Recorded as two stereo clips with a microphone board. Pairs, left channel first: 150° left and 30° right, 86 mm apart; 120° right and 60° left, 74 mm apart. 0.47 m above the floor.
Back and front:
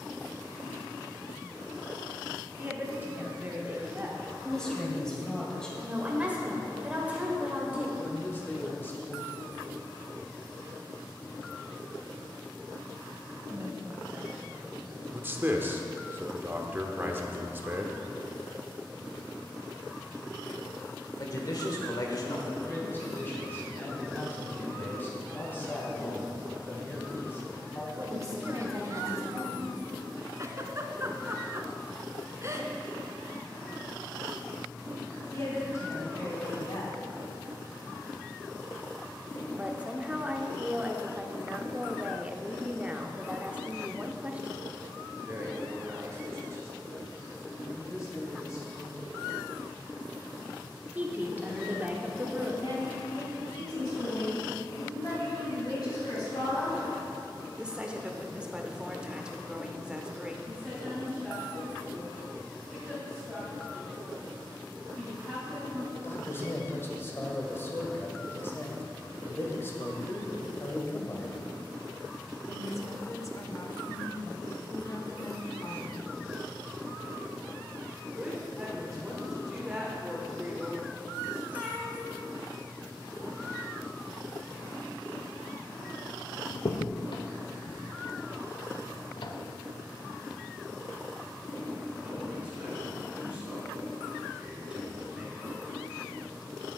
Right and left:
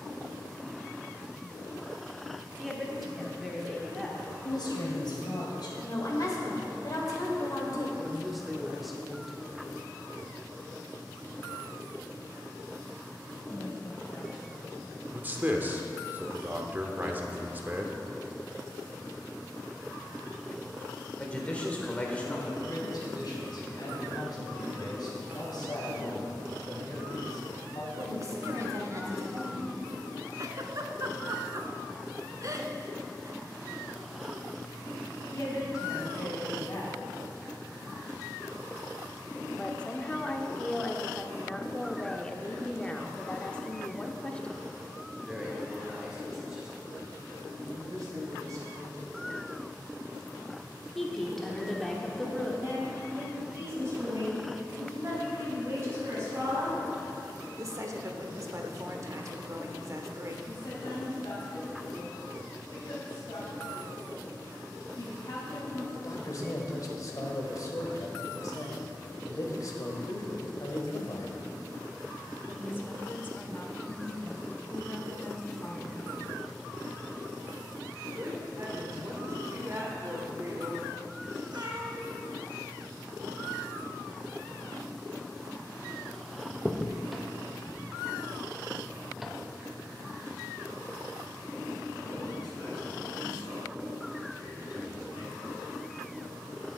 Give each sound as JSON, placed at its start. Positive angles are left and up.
{"t": 2.6, "sound": "a woman speaking", "azimuth_deg": -30, "distance_m": 1.2}
{"t": 4.4, "sound": "a woman speaking", "azimuth_deg": -130, "distance_m": 2.0}
{"t": 5.8, "sound": "a woman speaking", "azimuth_deg": -100, "distance_m": 2.0}
{"t": 8.0, "sound": "a man speaking", "azimuth_deg": 145, "distance_m": 0.8}
{"t": 13.4, "sound": "a woman speaking", "azimuth_deg": -105, "distance_m": 2.0}
{"t": 15.1, "sound": "a man speaking", "azimuth_deg": 15, "distance_m": 0.9}
{"t": 21.2, "sound": "a man speaking", "azimuth_deg": 170, "distance_m": 1.2}
{"t": 22.6, "sound": "a man speaking", "azimuth_deg": -145, "distance_m": 3.0}
{"t": 27.9, "sound": "a woman speaking", "azimuth_deg": 20, "distance_m": 2.0}
{"t": 30.4, "sound": "a giggle", "azimuth_deg": 20, "distance_m": 0.9}
{"t": 35.3, "sound": "a woman speaking", "azimuth_deg": -160, "distance_m": 3.5}
{"t": 39.6, "sound": "a woman speaking", "azimuth_deg": -70, "distance_m": 0.7}
{"t": 45.2, "sound": "a man speaking", "azimuth_deg": -15, "distance_m": 1.6}
{"t": 47.6, "sound": "a man speaking", "azimuth_deg": 100, "distance_m": 3.0}
{"t": 51.0, "sound": "a woman speaking", "azimuth_deg": -45, "distance_m": 1.3}
{"t": 52.6, "sound": "a woman speaking", "azimuth_deg": 115, "distance_m": 4.0}
{"t": 57.6, "sound": "a woman speaking", "azimuth_deg": 45, "distance_m": 1.0}
{"t": 60.5, "sound": "a woman speaking", "azimuth_deg": -135, "distance_m": 3.0}
{"t": 66.0, "sound": "a man speaking", "azimuth_deg": -150, "distance_m": 1.7}
{"t": 72.5, "sound": "a woman speaking", "azimuth_deg": -175, "distance_m": 1.2}
{"t": 78.1, "sound": "a woman speaking", "azimuth_deg": 45, "distance_m": 1.3}
{"t": 81.5, "sound": "a cat meowing", "azimuth_deg": 45, "distance_m": 2.5}
{"t": 86.5, "sound": "a crack", "azimuth_deg": 145, "distance_m": 0.7}
{"t": 91.9, "sound": "a man speaking", "azimuth_deg": -105, "distance_m": 3.5}